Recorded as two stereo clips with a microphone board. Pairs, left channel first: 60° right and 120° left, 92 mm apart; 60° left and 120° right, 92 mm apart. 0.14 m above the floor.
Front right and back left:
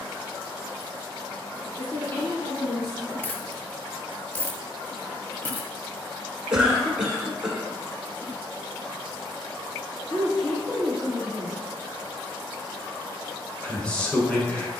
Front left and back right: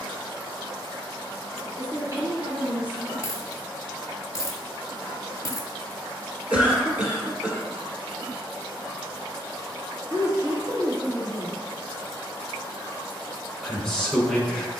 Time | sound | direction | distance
1.8 | a woman speaking | 120° right | 1.5 m
3.2 | a dropped coin | 10° left | 0.6 m
6.5 | a cough | 175° right | 1.1 m
10.1 | a woman speaking | 90° right | 1.8 m
13.6 | a man speaking | 10° right | 1.0 m